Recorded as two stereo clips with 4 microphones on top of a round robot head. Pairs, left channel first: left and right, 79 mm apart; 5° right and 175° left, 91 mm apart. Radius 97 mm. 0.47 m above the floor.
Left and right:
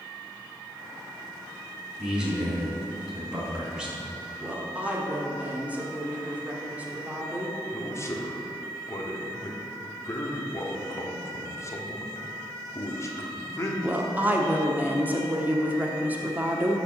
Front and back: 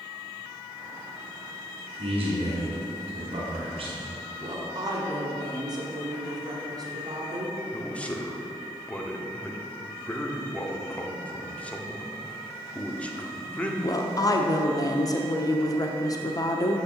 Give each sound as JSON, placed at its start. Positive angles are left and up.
{"t": 2.0, "sound": "a man speaking", "azimuth_deg": -170, "distance_m": 4.0}
{"t": 4.4, "sound": "a woman speaking", "azimuth_deg": -155, "distance_m": 1.7}
{"t": 7.7, "sound": "a man speaking", "azimuth_deg": 65, "distance_m": 1.5}
{"t": 13.8, "sound": "a woman speaking", "azimuth_deg": -30, "distance_m": 0.9}